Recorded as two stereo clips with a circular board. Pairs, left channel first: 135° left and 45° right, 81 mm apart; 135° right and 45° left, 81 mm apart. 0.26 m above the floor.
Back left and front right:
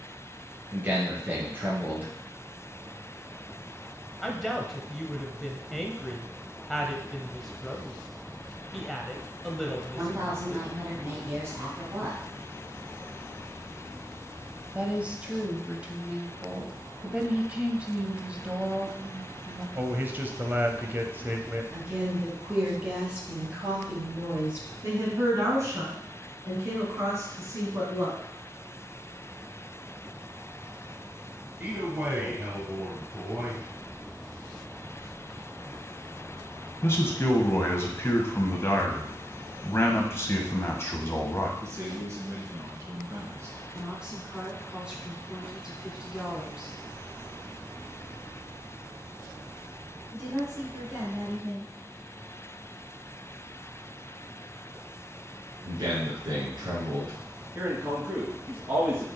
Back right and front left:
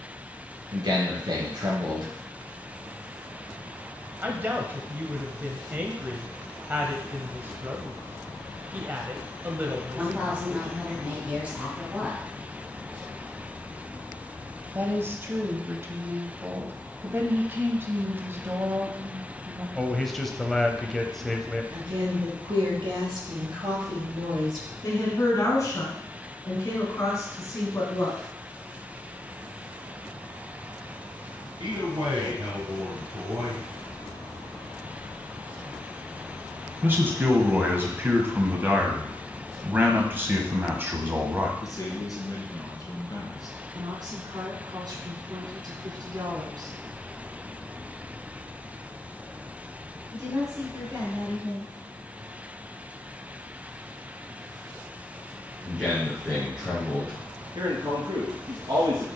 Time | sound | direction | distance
0.7 | a man speaking | 20° left | 3.5 m
4.2 | a woman speaking | 50° left | 0.9 m
9.9 | a woman speaking | 15° right | 1.8 m
14.8 | a woman speaking | 15° left | 1.0 m
19.8 | a man speaking | 55° right | 1.0 m
21.7 | a woman speaking | 25° left | 4.5 m
24.8 | a woman speaking | 85° right | 2.5 m
31.6 | a man speaking | 25° left | 5 m
36.8 | a man speaking | 95° left | 1.4 m
41.6 | a man speaking | 95° right | 2.5 m
43.7 | a woman speaking | 30° left | 2.5 m
50.1 | a woman speaking | 5° left | 4.5 m
55.6 | a man speaking | 45° right | 3.5 m
57.5 | a man speaking | 15° left | 4 m